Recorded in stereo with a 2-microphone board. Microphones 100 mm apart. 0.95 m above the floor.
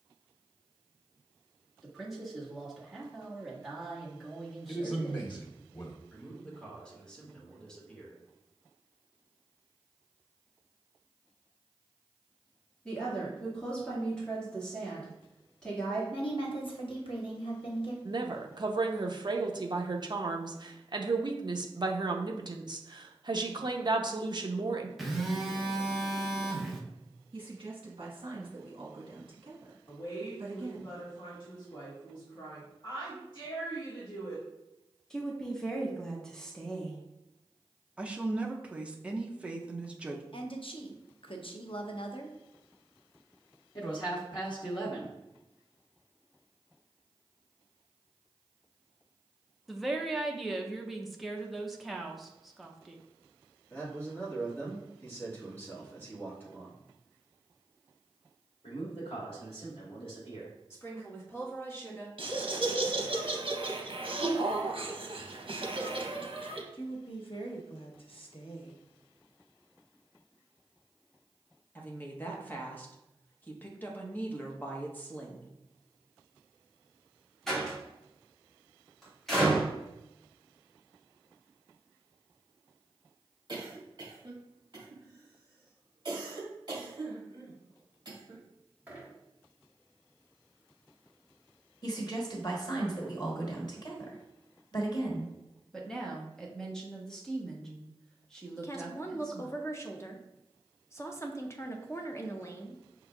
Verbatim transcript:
The princess has lost a half hour, and I am going in. It is amazing. Well, remove the cause, and the symptom will disappear. The other, who close by me treads the sand, Tegai. Many methods for deep breathing have been given. Never, covering her frailty by her charms, and her weakness by her omnipotence, has she claimed absolution more. He suggested by signs that we all go down together. Away but again, the butterfly to his wife, who was crying, I dare you to do it! He would be very glad to stay. I shall never place any faith in his judgment. And did she? Could she love another? It was half past eleven. The very idea of your being scared of those cows, scoffed he. That was another of them, he said to himself as he walked along. Remove the cause and the symptom will disappear. Sprinkle with pulverized sugar. You would be very glad to stay. Having made that fast, he picked up a needler by its sling. He suggested by signs that we all go down together. But again... But now, at mention of the steam engine, she looked up and cast one look over her shoulder, saw something turn a corner in the lane,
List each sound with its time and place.
1.8 s a man speaking: centre (ahead or behind), 1.5 m
4.7 s a man speaking: 50° left (ahead or behind), 1.1 m
6.1 s a man speaking: 5° left (ahead or behind), 1.5 m
12.8 s a woman speaking: 10° left (ahead or behind), 1.8 m
16.1 s a woman speaking: 60° left (ahead or behind), 1.1 m
18.1 s a woman speaking: 45° right (ahead or behind), 0.6 m
25.0 s a phone buzzing: centre (ahead or behind), 0.7 m
27.3 s a woman speaking: 60° right (ahead or behind), 1.3 m
29.9 s a woman speaking: 45° left (ahead or behind), 1.3 m
35.1 s a woman speaking: 5° left (ahead or behind), 0.7 m
38.0 s a woman speaking: 10° right (ahead or behind), 0.5 m
40.3 s a woman speaking: 60° left (ahead or behind), 0.6 m
43.8 s a man speaking: 50° left (ahead or behind), 0.9 m
49.7 s a woman speaking: centre (ahead or behind), 0.5 m
53.7 s a man speaking: 20° left (ahead or behind), 1.7 m
58.6 s a man speaking: 65° left (ahead or behind), 2 m
60.7 s a woman speaking: 25° left (ahead or behind), 1.5 m
62.2 s laughter: 60° right (ahead or behind), 0.7 m
66.7 s a woman speaking: 65° left (ahead or behind), 0.8 m
71.8 s a woman speaking: 20° left (ahead or behind), 0.9 m
77.5 s a door slam: 5° left (ahead or behind), 1.7 m
83.5 s a cough: 45° right (ahead or behind), 1.9 m
88.9 s a dropped coin: 15° right (ahead or behind), 2.5 m
91.8 s a woman speaking: 45° left (ahead or behind), 1.2 m
95.7 s a woman speaking: 5° left (ahead or behind), 1.0 m
98.6 s a woman speaking: 25° left (ahead or behind), 0.5 m